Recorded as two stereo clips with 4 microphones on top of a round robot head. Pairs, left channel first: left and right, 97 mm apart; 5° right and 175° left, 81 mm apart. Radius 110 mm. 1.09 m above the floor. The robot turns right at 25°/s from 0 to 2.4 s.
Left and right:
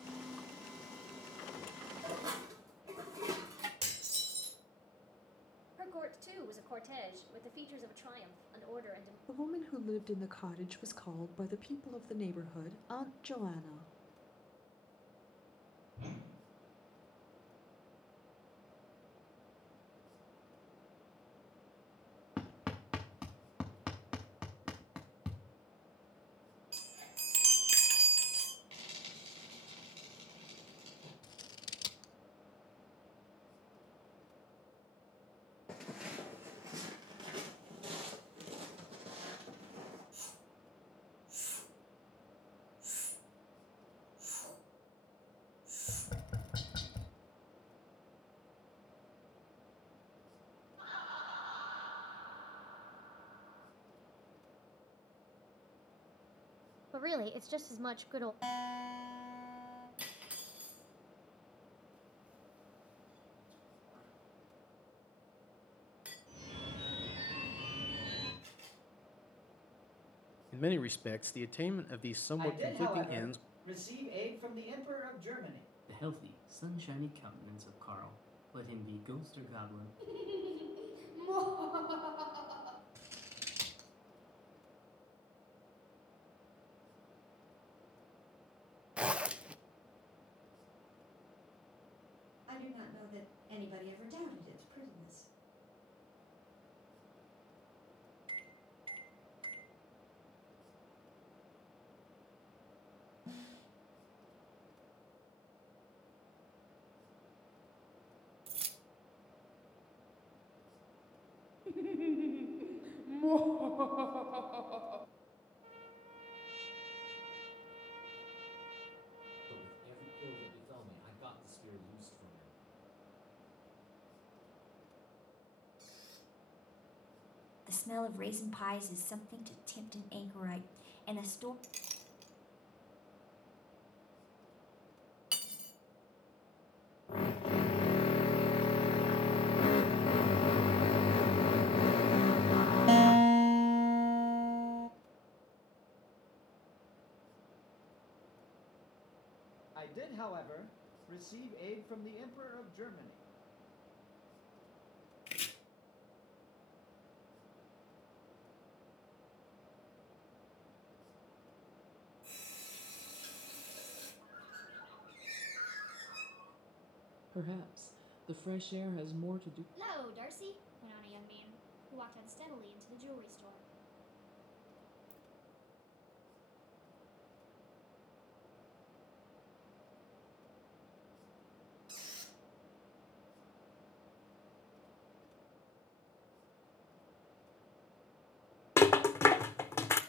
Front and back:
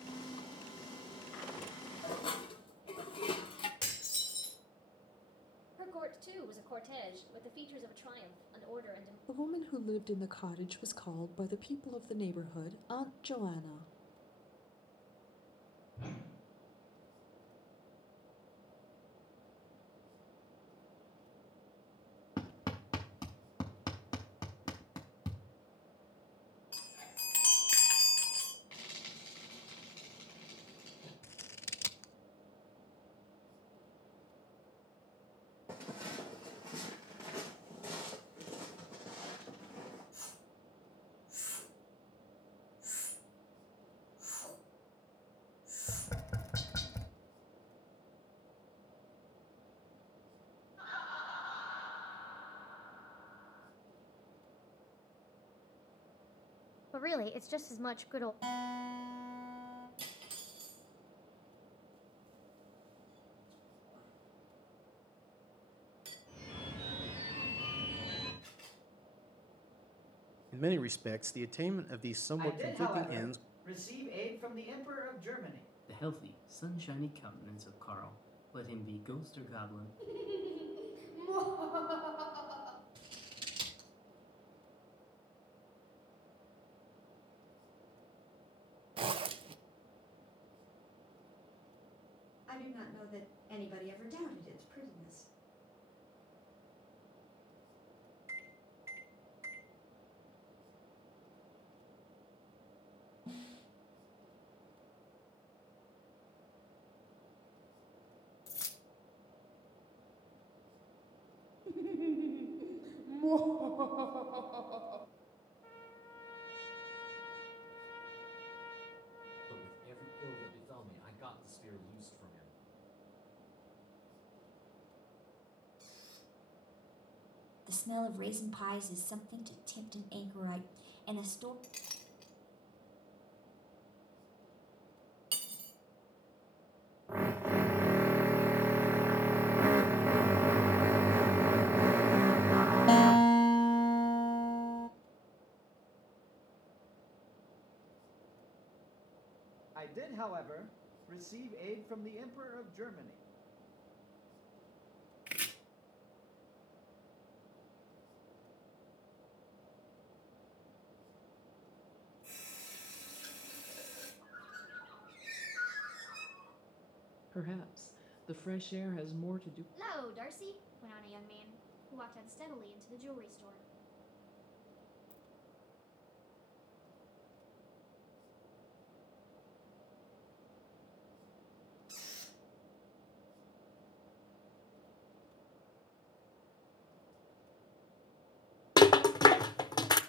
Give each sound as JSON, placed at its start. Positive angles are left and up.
{"t": 2.0, "sound": "dishes clattering", "azimuth_deg": -40, "distance_m": 0.8}
{"t": 3.8, "sound": "dishes clattering", "azimuth_deg": -80, "distance_m": 5.0}
{"t": 5.8, "sound": "a woman speaking", "azimuth_deg": -150, "distance_m": 2.0}
{"t": 9.3, "sound": "a woman speaking", "azimuth_deg": 10, "distance_m": 0.7}
{"t": 16.0, "sound": "a whoosh", "azimuth_deg": -80, "distance_m": 2.5}
{"t": 22.4, "sound": "hammering", "azimuth_deg": -10, "distance_m": 0.6}
{"t": 26.7, "sound": "a chime", "azimuth_deg": -75, "distance_m": 1.2}
{"t": 28.7, "sound": "frying", "azimuth_deg": -80, "distance_m": 5.5}
{"t": 31.2, "sound": "scissors", "azimuth_deg": 55, "distance_m": 0.6}
{"t": 35.7, "sound": "footsteps", "azimuth_deg": 160, "distance_m": 1.1}
{"t": 40.1, "sound": "a whoosh", "azimuth_deg": -65, "distance_m": 5.0}
{"t": 45.9, "sound": "tapping", "azimuth_deg": 50, "distance_m": 1.1}
{"t": 50.8, "sound": "laughter", "azimuth_deg": -85, "distance_m": 7.5}
{"t": 56.9, "sound": "a woman speaking", "azimuth_deg": -50, "distance_m": 0.5}
{"t": 58.4, "sound": "a guitar", "azimuth_deg": -170, "distance_m": 2.0}
{"t": 60.0, "sound": "cutlery clinking", "azimuth_deg": -170, "distance_m": 1.4}
{"t": 66.3, "sound": "a phone ringing", "azimuth_deg": -95, "distance_m": 6.5}
{"t": 68.4, "sound": "a camera shutter", "azimuth_deg": -90, "distance_m": 3.0}
{"t": 70.5, "sound": "a man speaking", "azimuth_deg": 145, "distance_m": 0.7}
{"t": 72.4, "sound": "a man speaking", "azimuth_deg": -110, "distance_m": 5.5}
{"t": 75.9, "sound": "a man speaking", "azimuth_deg": -50, "distance_m": 2.0}
{"t": 80.0, "sound": "laughter", "azimuth_deg": -115, "distance_m": 6.0}
{"t": 83.0, "sound": "scissors", "azimuth_deg": -155, "distance_m": 1.8}
{"t": 89.0, "sound": "a zipper", "azimuth_deg": -170, "distance_m": 0.5}
{"t": 92.5, "sound": "a woman speaking", "azimuth_deg": -105, "distance_m": 7.0}
{"t": 98.3, "sound": "a microwave", "azimuth_deg": -125, "distance_m": 0.8}
{"t": 103.3, "sound": "a snare drum", "azimuth_deg": -135, "distance_m": 1.1}
{"t": 108.5, "sound": "keys jangling", "azimuth_deg": -60, "distance_m": 0.6}
{"t": 111.7, "sound": "laughter", "azimuth_deg": -160, "distance_m": 0.6}
{"t": 115.6, "sound": "a trumpet", "azimuth_deg": -75, "distance_m": 0.9}
{"t": 119.5, "sound": "a man speaking", "azimuth_deg": -85, "distance_m": 5.5}
{"t": 125.8, "sound": "a squeak", "azimuth_deg": -135, "distance_m": 5.0}
{"t": 127.7, "sound": "a woman speaking", "azimuth_deg": 160, "distance_m": 2.5}
{"t": 131.6, "sound": "a clink", "azimuth_deg": -85, "distance_m": 1.0}
{"t": 135.3, "sound": "cutlery clinking", "azimuth_deg": -170, "distance_m": 1.2}
{"t": 137.1, "sound": "a drill", "azimuth_deg": 115, "distance_m": 0.6}
{"t": 142.9, "sound": "a guitar", "azimuth_deg": -55, "distance_m": 0.5}
{"t": 149.8, "sound": "a man speaking", "azimuth_deg": 130, "distance_m": 1.4}
{"t": 155.3, "sound": "chopping", "azimuth_deg": 105, "distance_m": 1.4}
{"t": 162.2, "sound": "a running tap", "azimuth_deg": -110, "distance_m": 6.5}
{"t": 164.2, "sound": "a bird", "azimuth_deg": -100, "distance_m": 2.5}
{"t": 167.3, "sound": "a woman speaking", "azimuth_deg": -80, "distance_m": 0.7}
{"t": 169.7, "sound": "a woman speaking", "azimuth_deg": -100, "distance_m": 1.5}
{"t": 175.1, "sound": "a ringtone", "azimuth_deg": -75, "distance_m": 0.9}
{"t": 181.9, "sound": "a squeak", "azimuth_deg": -130, "distance_m": 2.5}
{"t": 188.8, "sound": "a rattle", "azimuth_deg": 25, "distance_m": 0.8}